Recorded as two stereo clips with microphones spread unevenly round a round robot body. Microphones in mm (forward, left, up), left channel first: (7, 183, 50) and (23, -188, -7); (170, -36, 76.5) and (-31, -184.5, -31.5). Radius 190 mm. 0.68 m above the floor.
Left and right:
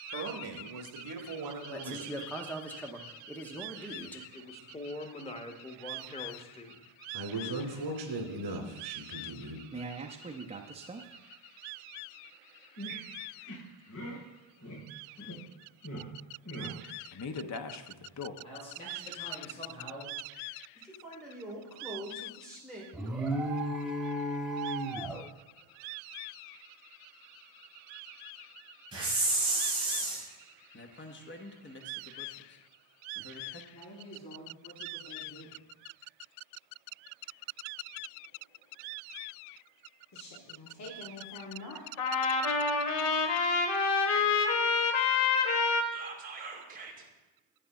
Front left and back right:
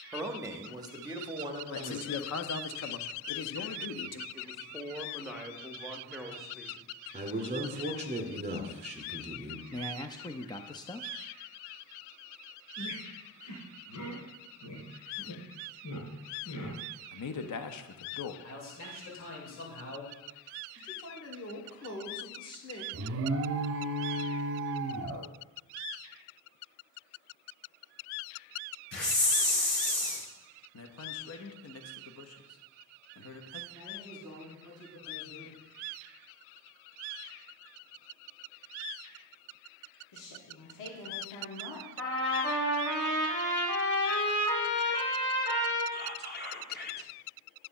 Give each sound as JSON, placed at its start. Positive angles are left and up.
{"t": 0.1, "sound": "a man speaking", "azimuth_deg": -105, "distance_m": 1.1}
{"t": 1.7, "sound": "a man speaking", "azimuth_deg": 0, "distance_m": 1.0}
{"t": 4.3, "sound": "a man speaking", "azimuth_deg": 170, "distance_m": 0.9}
{"t": 7.1, "sound": "a man speaking", "azimuth_deg": -95, "distance_m": 2.0}
{"t": 9.7, "sound": "a man speaking", "azimuth_deg": -75, "distance_m": 0.6}
{"t": 12.8, "sound": "a squeak", "azimuth_deg": 40, "distance_m": 3.5}
{"t": 17.1, "sound": "a man speaking", "azimuth_deg": 50, "distance_m": 0.8}
{"t": 18.4, "sound": "a man speaking", "azimuth_deg": 15, "distance_m": 3.5}
{"t": 20.8, "sound": "a man speaking", "azimuth_deg": 0, "distance_m": 3.0}
{"t": 22.9, "sound": "an alarm", "azimuth_deg": -175, "distance_m": 0.6}
{"t": 28.9, "sound": "a hiss", "azimuth_deg": -10, "distance_m": 5.0}
{"t": 30.7, "sound": "a man speaking", "azimuth_deg": 45, "distance_m": 1.0}
{"t": 33.7, "sound": "a man speaking", "azimuth_deg": 50, "distance_m": 5.0}
{"t": 40.1, "sound": "a woman speaking", "azimuth_deg": 45, "distance_m": 1.4}
{"t": 42.0, "sound": "a trumpet", "azimuth_deg": 95, "distance_m": 1.2}
{"t": 45.9, "sound": "whispering", "azimuth_deg": -25, "distance_m": 1.9}